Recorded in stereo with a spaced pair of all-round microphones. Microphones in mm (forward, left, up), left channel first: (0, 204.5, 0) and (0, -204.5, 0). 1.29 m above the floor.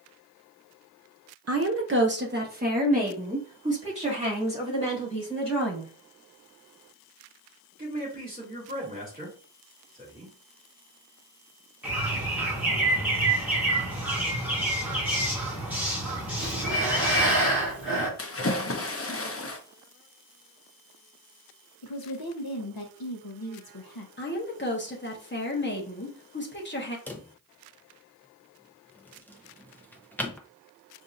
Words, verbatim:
I am the ghost of that fair maiden whose picture hangs over the mantelpiece in the drawing room. Give me a piece of your bread, master, said he. It was within them that evil deeds were hatched. I am the ghost of that fair maiden whose picture hangs...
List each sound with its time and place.
1.5 s a woman speaking: 40° right (ahead or behind), 0.6 m; by 5.9 s 15° right (ahead or behind), 3 m
7.8 s a man speaking: 20° right (ahead or behind), 2.5 m
11.8 s a bird: 5° right (ahead or behind), 2 m
16.4 s breathing: 45° right (ahead or behind), 2.5 m
18.2 s a splash: 35° left (ahead or behind), 0.6 m
21.8 s a woman speaking: 65° left (ahead or behind), 0.7 m
24.2 s a woman speaking: 30° left (ahead or behind), 0.9 m
27.1 s a drawer: 5° left (ahead or behind), 0.6 m